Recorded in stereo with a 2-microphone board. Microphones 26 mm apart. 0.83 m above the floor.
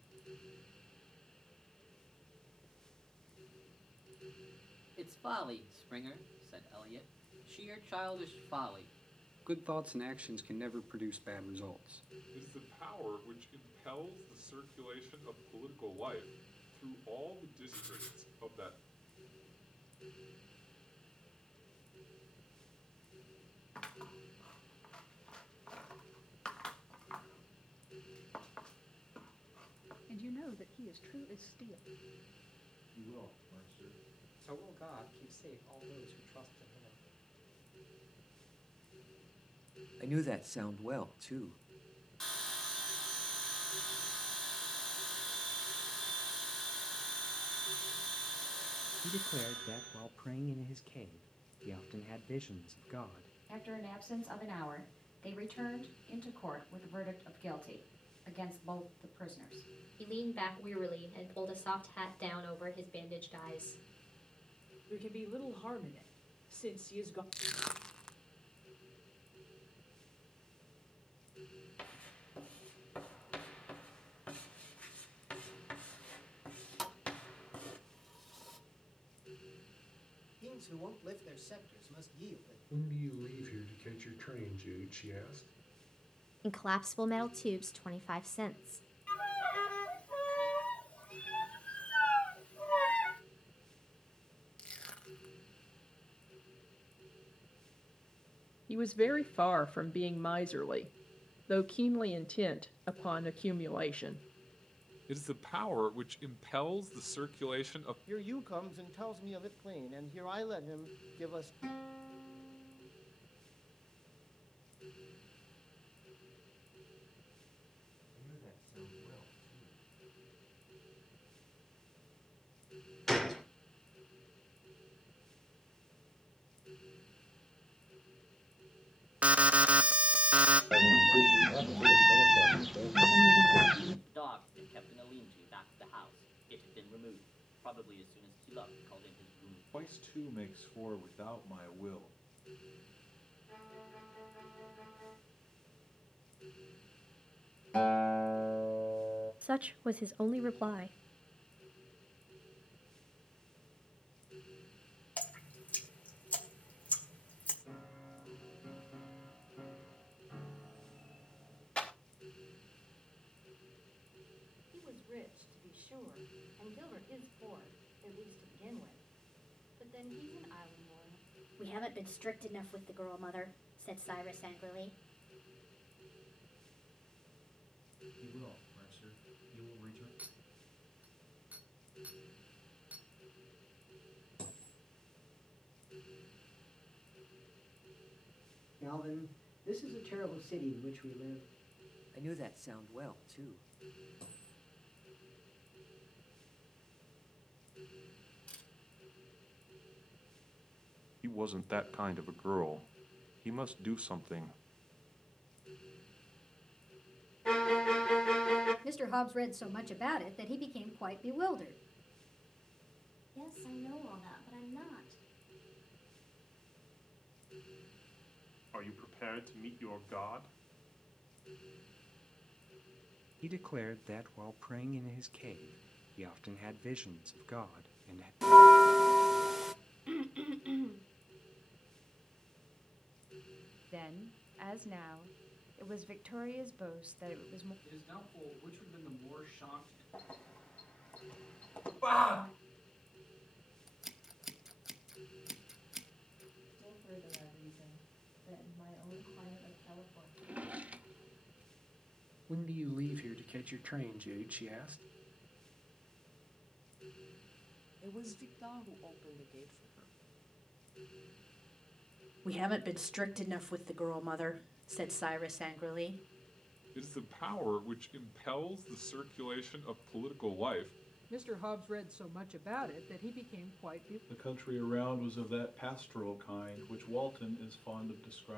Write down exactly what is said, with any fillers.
It's folly, Springer, said Elliot. Sheer childish folly. Good thoughts and actions can never produce bad results. It is the power which impels the circulation of political life through all the districts of that. And you know that he is true as steel. You will, Mercer. So will God keep safe all those who trust in him. I knew that sound well, too. He declared that while praying in his cave, he often had visions of God. After an absence of an hour, they returned into court with a verdict of guilty against both the prisoners. He leaned back wearily and pulled a soft hat down over his bandaged eyes. There can be little harm in it, since he is gone. Kings who won't lift their scepters must yield it. When do you leave here to catch your train, Jude? She asked. In collapsible metal tubes, twenty-five cents. He was very far from being miserly, though keenly intent upon accumulation. It is the power which impels the circulation of... Here you comes and tells me of it plain, and here I let him give us... Dogs had been kept in a lean-to back of the house. It had been removed, probably as soon as Tila called in his room. Twice two makes four without my will. Such was his only reply. And Gilbert is poor, at least to begin with. But then he's an island boy. We haven't been strict enough with the girl, Mother, said Cyrus angrily. You will, Mercer. You will return. Galvin, this is a terrible city in which we live. I knew that sound well, too. He wasn't that kind of a girl. He must do something. Mister Hobbs read so much about it that he became quite bewildered. Yes, I know all that, but I'm not. Are you prepared to meet your God? He declared that while praying in his cave, he often had visions of God and had... Then, as now, it was Victoria's boast that it was more... It is doubtful which would have been the more shocked... Ah! Still further that reason, that in my own climate of California... When do you leave here to catch your train, Jude? She asked. It was Victor who opened the gate for her. We haven't been strict enough with the girl, Mother, said Cyrus angrily. It is the power which impels the circulation of political life. Mister Hobbs read so much about it that he became quite... The country around was of that pastoral kind which Walton is fond of describing.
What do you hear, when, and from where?
5.0 s a man speaking: 15° right (ahead or behind), 2 m
9.5 s a man speaking: 50° right (ahead or behind), 0.9 m
12.3 s a man speaking: 40° right (ahead or behind), 2.5 m
17.7 s writing: 75° left (ahead or behind), 2.5 m
23.8 s scissors: 35° left (ahead or behind), 1.1 m
30.1 s a woman speaking: 45° left (ahead or behind), 1.2 m
32.9 s a man speaking: 45° left (ahead or behind), 7 m
34.4 s a man speaking: 20° left (ahead or behind), 3.5 m
40.0 s a man speaking: 5° right (ahead or behind), 0.9 m
42.2 s a bell: 15° left (ahead or behind), 2 m
49.0 s a man speaking: 35° left (ahead or behind), 0.6 m
53.5 s a woman speaking: 45° left (ahead or behind), 6.5 m
60.0 s a woman speaking: 75° left (ahead or behind), 4 m
64.9 s a woman speaking: 45° left (ahead or behind), 2.5 m
67.3 s crushing: 30° left (ahead or behind), 0.6 m
71.8 s writing: 55° left (ahead or behind), 1.9 m
76.8 s a thud: 10° left (ahead or behind), 1.1 m
80.4 s a man speaking: 5° left (ahead or behind), 3 m
82.7 s a man speaking: 50° left (ahead or behind), 3 m
86.4 s a woman speaking: 20° left (ahead or behind), 0.5 m
89.1 s a violin: 50° left (ahead or behind), 0.7 m
94.6 s crushing: 50° left (ahead or behind), 1.3 m
98.7 s a woman speaking: 50° left (ahead or behind), 0.6 m
105.1 s a man speaking: 10° right (ahead or behind), 0.6 m
108.1 s a man speaking: centre (ahead or behind), 0.7 m
111.6 s a guitar: 20° left (ahead or behind), 9 m
118.1 s a man speaking: 70° left (ahead or behind), 5.5 m
123.1 s a gunshot: 5° left (ahead or behind), 1.6 m
129.2 s an alarm: 60° right (ahead or behind), 0.9 m
130.7 s a scream: 5° right (ahead or behind), 0.7 m
134.1 s a man speaking: 60° left (ahead or behind), 2 m
139.7 s a man speaking: 65° left (ahead or behind), 1.4 m
143.5 s a violin: 35° left (ahead or behind), 9.5 m
147.7 s a guitar: 50° left (ahead or behind), 4 m
149.4 s a woman speaking: 55° right (ahead or behind), 0.6 m
155.2 s dripping: 80° left, 1.7 m
157.7 s a piano: 10° left (ahead or behind), 5 m
161.8 s a clap: 65° left (ahead or behind), 3 m
164.7 s a woman speaking: 65° right (ahead or behind), 2.5 m
171.6 s a woman speaking: 65° left (ahead or behind), 2 m
178.2 s a man speaking: 10° left (ahead or behind), 8 m
180.2 s a clink: 75° right (ahead or behind), 2.0 m
184.4 s a dropped coin: 35° left (ahead or behind), 6 m
188.8 s a man speaking: 50° left (ahead or behind), 8 m
192.1 s a man speaking: 5° right (ahead or behind), 0.9 m
194.2 s a dropped coin: 35° left (ahead or behind), 6.5 m
198.5 s a camera shutter: 60° left (ahead or behind), 2.5 m
201.2 s a man speaking: 50° right (ahead or behind), 0.7 m
207.4 s a violin: 25° left (ahead or behind), 1.8 m
208.8 s a woman speaking: 15° left (ahead or behind), 1.4 m
213.3 s a woman speaking: 30° left (ahead or behind), 5.5 m
218.7 s a man speaking: 70° left (ahead or behind), 1.8 m
223.4 s a man speaking: 45° right (ahead or behind), 0.6 m
228.4 s a bell: 5° right (ahead or behind), 0.8 m
230.1 s throat clearing: 45° right (ahead or behind), 1.1 m
233.9 s a woman speaking: 50° right (ahead or behind), 1.0 m
237.8 s a man speaking: 50° left (ahead or behind), 7 m
240.1 s keys jangling: 85° left, 3.5 m
242.0 s a shout: 45° left (ahead or behind), 3.5 m
243.9 s scissors: 10° right (ahead or behind), 0.9 m
246.7 s a woman speaking: 45° left (ahead or behind), 6 m
250.4 s a drawer: 65° right (ahead or behind), 0.9 m
252.5 s a man speaking: 70° right (ahead or behind), 1.2 m
258.0 s a woman speaking: centre (ahead or behind), 1.5 m
262.4 s a woman speaking: 20° right (ahead or behind), 1.4 m
266.9 s a man speaking: 30° left (ahead or behind), 1.1 m
271.3 s a woman speaking: 45° right (ahead or behind), 0.7 m
274.3 s a man speaking: 50° left (ahead or behind), 2.5 m